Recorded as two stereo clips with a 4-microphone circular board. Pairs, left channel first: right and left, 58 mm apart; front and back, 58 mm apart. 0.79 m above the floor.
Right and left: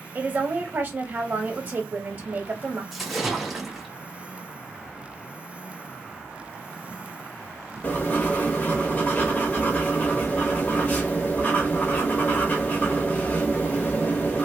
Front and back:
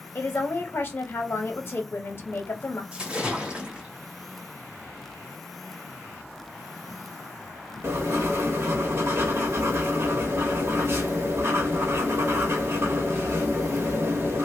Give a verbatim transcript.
It is only a question of how long it will take women to make up their minds.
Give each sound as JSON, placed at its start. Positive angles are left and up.
{"t": 0.1, "sound": "a woman speaking", "azimuth_deg": 45, "distance_m": 0.8}
{"t": 2.9, "sound": "a splash", "azimuth_deg": 180, "distance_m": 1.0}
{"t": 7.8, "sound": "writing", "azimuth_deg": -145, "distance_m": 1.1}